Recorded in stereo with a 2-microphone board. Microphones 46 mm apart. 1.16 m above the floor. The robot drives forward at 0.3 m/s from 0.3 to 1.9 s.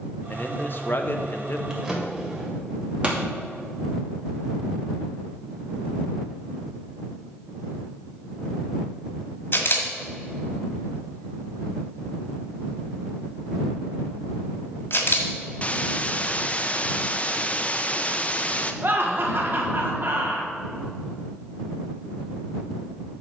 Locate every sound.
0.3 s a man speaking: 45° left (ahead or behind), 0.8 m
1.7 s a drawer: 15° right (ahead or behind), 1.7 m
3.0 s a pop: 25° right (ahead or behind), 2 m
9.5 s a camera shutter: 50° left (ahead or behind), 1.6 m
15.6 s a hiss: 25° left (ahead or behind), 0.5 m
18.8 s laughter: 50° right (ahead or behind), 1.2 m